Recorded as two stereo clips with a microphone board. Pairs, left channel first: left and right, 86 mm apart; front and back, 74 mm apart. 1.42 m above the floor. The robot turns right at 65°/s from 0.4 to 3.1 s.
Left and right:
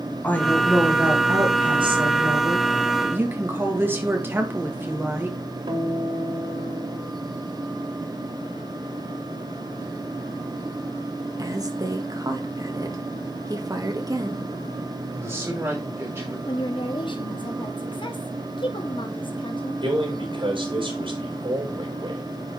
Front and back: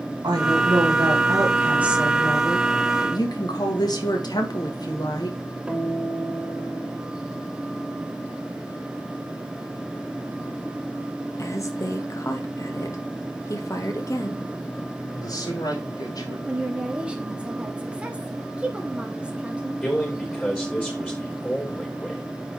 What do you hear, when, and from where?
0.2 s a woman speaking: 160° left, 2 m; by 5.4 s 25° right, 2 m
5.7 s a guitar: 105° right, 2 m
11.4 s a woman speaking: 45° right, 1.7 m
15.1 s a man speaking: 35° right, 5 m
16.5 s a woman speaking: 105° left, 1.1 m
19.8 s a man speaking: 70° right, 4.5 m